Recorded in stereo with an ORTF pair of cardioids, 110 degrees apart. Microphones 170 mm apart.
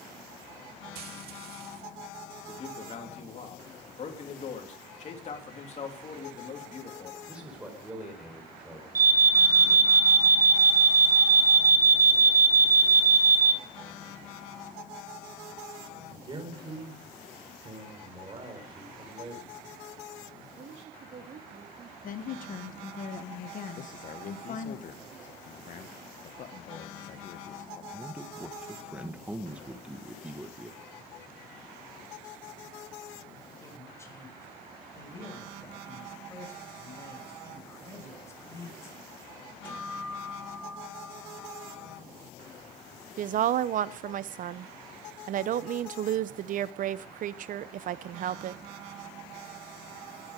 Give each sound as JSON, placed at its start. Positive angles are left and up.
{"t": 0.9, "sound": "frying", "azimuth_deg": -65, "distance_m": 2.0}
{"t": 2.5, "sound": "a man speaking", "azimuth_deg": 40, "distance_m": 3.0}
{"t": 7.3, "sound": "a man speaking", "azimuth_deg": -5, "distance_m": 5.0}
{"t": 8.9, "sound": "an alarm", "azimuth_deg": -20, "distance_m": 0.9}
{"t": 16.1, "sound": "a man speaking", "azimuth_deg": -30, "distance_m": 4.5}
{"t": 20.6, "sound": "a woman speaking", "azimuth_deg": -45, "distance_m": 1.8}
{"t": 22.0, "sound": "a woman speaking", "azimuth_deg": 50, "distance_m": 1.1}
{"t": 23.8, "sound": "a man speaking", "azimuth_deg": 50, "distance_m": 0.9}
{"t": 27.9, "sound": "a man speaking", "azimuth_deg": -10, "distance_m": 1.3}
{"t": 33.6, "sound": "a man speaking", "azimuth_deg": 15, "distance_m": 6.0}
{"t": 39.6, "sound": "a guitar", "azimuth_deg": 10, "distance_m": 9.0}
{"t": 43.2, "sound": "a woman speaking", "azimuth_deg": -55, "distance_m": 0.6}